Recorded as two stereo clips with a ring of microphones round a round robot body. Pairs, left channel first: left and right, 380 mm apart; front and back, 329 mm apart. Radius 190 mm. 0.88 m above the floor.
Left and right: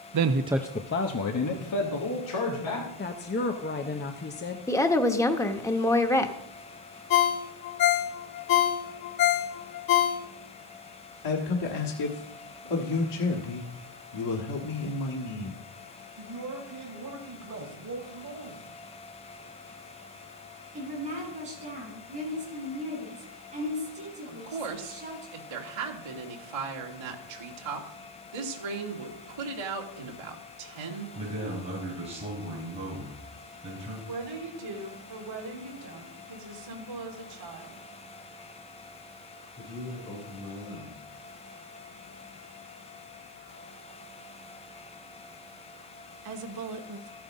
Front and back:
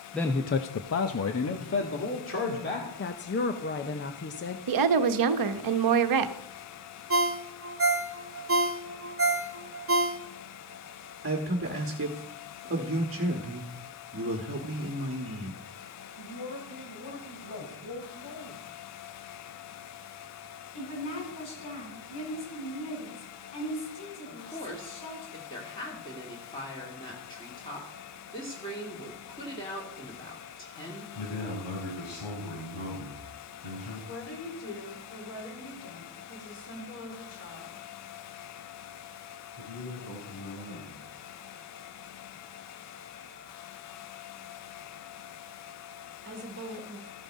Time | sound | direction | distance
0.1 | a man speaking | 90° right | 0.7 m
3.0 | a woman speaking | 40° left | 0.8 m
4.7 | a woman speaking | 170° left | 1.0 m
7.1 | a ringtone | 130° left | 1.5 m
11.2 | a man speaking | 130° left | 1.5 m
16.2 | a man speaking | 40° right | 4.5 m
20.7 | a woman speaking | 15° right | 7 m
24.3 | a woman speaking | 80° right | 2.5 m
31.1 | a man speaking | 15° right | 4.5 m
34.1 | a woman speaking | 60° right | 3.5 m
39.6 | a man speaking | 10° left | 7.5 m
46.2 | a woman speaking | 125° right | 1.3 m